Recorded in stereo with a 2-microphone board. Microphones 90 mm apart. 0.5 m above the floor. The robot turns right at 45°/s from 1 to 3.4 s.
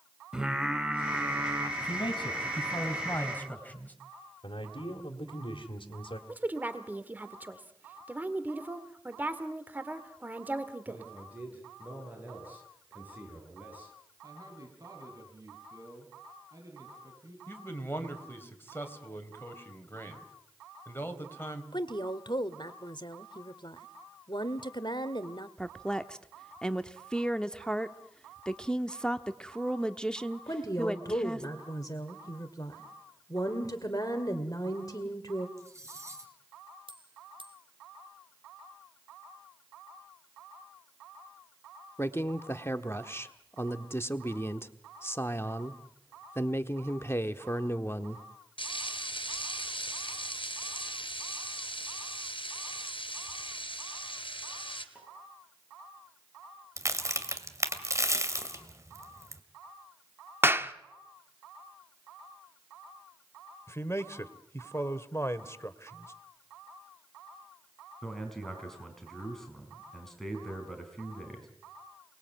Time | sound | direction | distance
0.3 | singing | 170° right | 2.5 m
1.8 | a man speaking | 90° left | 3.5 m
4.4 | a man speaking | 65° left (ahead or behind) | 2.5 m
6.3 | a woman speaking | 20° right (ahead or behind) | 1.6 m
10.9 | a man speaking | 20° right (ahead or behind) | 9.5 m
14.2 | a man speaking | 40° right (ahead or behind) | 5 m
17.5 | a man speaking | 25° left (ahead or behind) | 3.5 m
21.7 | a woman speaking | 55° left (ahead or behind) | 1.3 m
25.6 | a woman speaking | 10° left (ahead or behind) | 0.9 m
30.5 | a woman speaking | 40° left (ahead or behind) | 1.9 m
35.6 | cutlery clinking | 35° right (ahead or behind) | 4.5 m
36.9 | a bell | 65° right (ahead or behind) | 2.5 m
42.0 | a man speaking | 25° left (ahead or behind) | 1.0 m
48.6 | frying | 65° left (ahead or behind) | 3 m
55.0 | a pop | 10° right (ahead or behind) | 10 m
56.8 | a crack | 35° right (ahead or behind) | 2 m
60.4 | a clap | 25° right (ahead or behind) | 1.0 m
63.7 | a man speaking | 30° left (ahead or behind) | 1.5 m
68.0 | a man speaking | 5° left (ahead or behind) | 4.5 m